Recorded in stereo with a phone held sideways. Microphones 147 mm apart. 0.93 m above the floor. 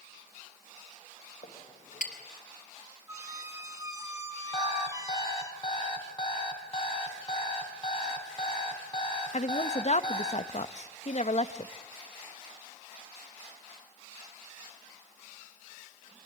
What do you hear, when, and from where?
1.4 s a clink: 65° left (ahead or behind), 3 m
3.1 s a squeak: 20° right (ahead or behind), 2 m
4.5 s an alarm clock: 35° left (ahead or behind), 3.5 m
9.3 s a woman speaking: 50° left (ahead or behind), 0.8 m